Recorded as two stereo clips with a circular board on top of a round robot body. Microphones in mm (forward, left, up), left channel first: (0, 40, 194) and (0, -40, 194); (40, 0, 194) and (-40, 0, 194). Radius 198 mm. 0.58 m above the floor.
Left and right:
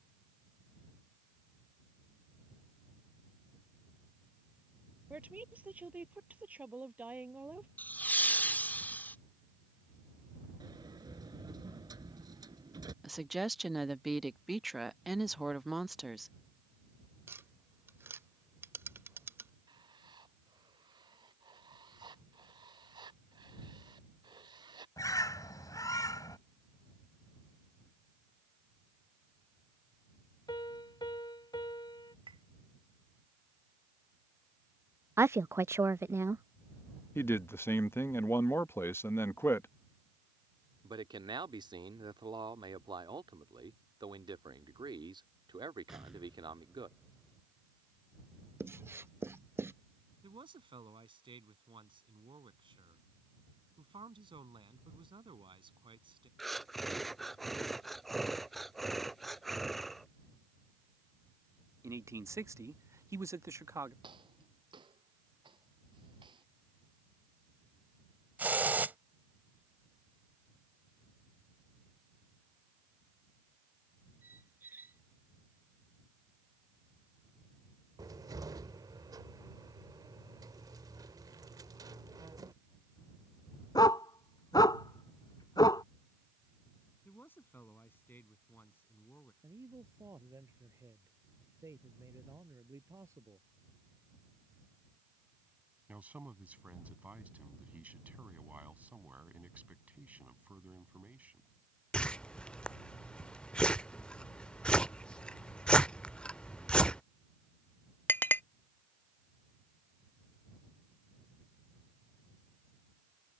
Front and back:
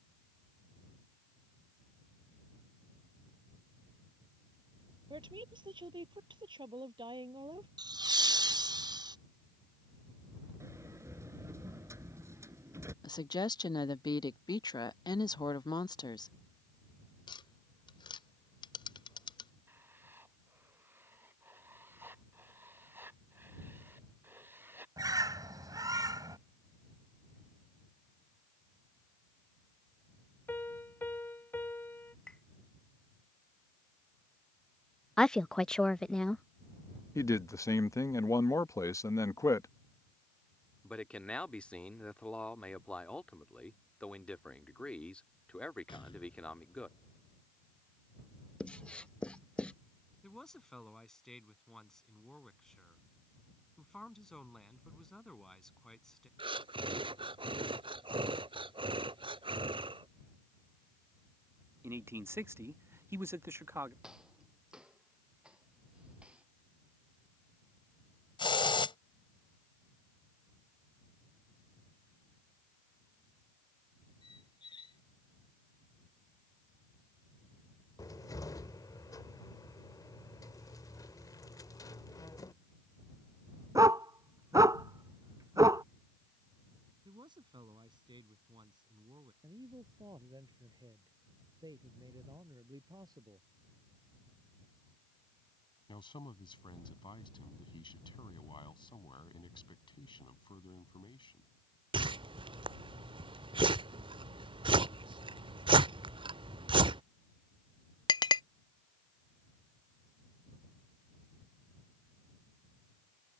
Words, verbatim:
For it means that you'll be put to the trouble of dying all over. A suggestion of the Vedic Vitra and his horde of monsters. I feel quite sure of it now. He did the same thing in one more place and then quit. But it can now be seen that the law may apply ultimately, though in differing degrees, to every kind of economic good. There was a fellow I stayed with once in Warwickshire, who farmed his own land but was otherwise quite stable. In eighteen sixty, he was at the Chicago... There was a fellow I stayed with once in Warwick. An evil thought had entered her head. Fate had made it honorably possible. Now some of his friends advised him that he should tarry a while somewhere in expectation of further information.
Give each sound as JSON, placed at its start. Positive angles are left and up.
{"t": 5.1, "sound": "a woman speaking", "azimuth_deg": -160}
{"t": 7.8, "sound": "laughter", "azimuth_deg": 160}
{"t": 10.6, "sound": "a sliding door", "azimuth_deg": -125}
{"t": 13.0, "sound": "a woman speaking", "azimuth_deg": 0}
{"t": 17.3, "sound": "tapping", "azimuth_deg": -25}
{"t": 19.7, "sound": "writing", "azimuth_deg": -115}
{"t": 25.0, "sound": "a bird", "azimuth_deg": 135}
{"t": 30.5, "sound": "a piano", "azimuth_deg": 65}
{"t": 32.3, "sound": "tapping", "azimuth_deg": -80}
{"t": 35.2, "sound": "a woman speaking", "azimuth_deg": -75}
{"t": 37.1, "sound": "a man speaking", "azimuth_deg": 40}
{"t": 40.8, "sound": "a man speaking", "azimuth_deg": -75}
{"t": 45.9, "sound": "an explosion", "azimuth_deg": -5}
{"t": 48.6, "sound": "writing", "azimuth_deg": -65}
{"t": 50.2, "sound": "a man speaking", "azimuth_deg": -85}
{"t": 56.4, "sound": "breathing", "azimuth_deg": 180}
{"t": 61.8, "sound": "a man speaking", "azimuth_deg": -130}
{"t": 64.0, "sound": "footsteps", "azimuth_deg": -100}
{"t": 68.4, "sound": "a hiss", "azimuth_deg": -20}
{"t": 74.2, "sound": "a squeak", "azimuth_deg": -25}
{"t": 78.0, "sound": "a cupboard door", "azimuth_deg": -45}
{"t": 83.8, "sound": "a dog barking", "azimuth_deg": 130}
{"t": 87.0, "sound": "a man speaking", "azimuth_deg": 155}
{"t": 89.4, "sound": "a man speaking", "azimuth_deg": -140}
{"t": 95.9, "sound": "a man speaking", "azimuth_deg": -15}
{"t": 101.9, "sound": "a whoosh", "azimuth_deg": 170}
{"t": 108.1, "sound": "a clink", "azimuth_deg": 25}